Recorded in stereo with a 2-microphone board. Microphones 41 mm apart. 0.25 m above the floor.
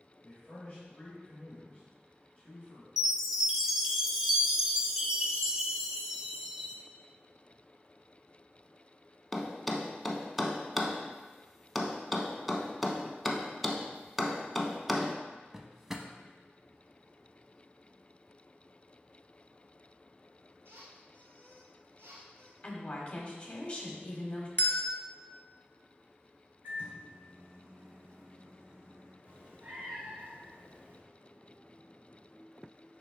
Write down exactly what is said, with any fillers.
They furnished three canoes, two for And why can't you cherish him, even though...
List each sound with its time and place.
0.2 s a man speaking: 25° left (ahead or behind), 3 m
3.0 s a chime: 10° right (ahead or behind), 0.8 m
9.3 s a thud: 5° right (ahead or behind), 0.7 m
15.5 s a drawer: 5° right (ahead or behind), 0.6 m
20.6 s a squeak: 85° right, 1.8 m
22.6 s a woman speaking: 30° left (ahead or behind), 1.0 m
24.6 s a bell: 40° left (ahead or behind), 0.8 m
26.6 s a microwave: 55° right (ahead or behind), 2 m
29.2 s a cat meowing: 50° right (ahead or behind), 2.5 m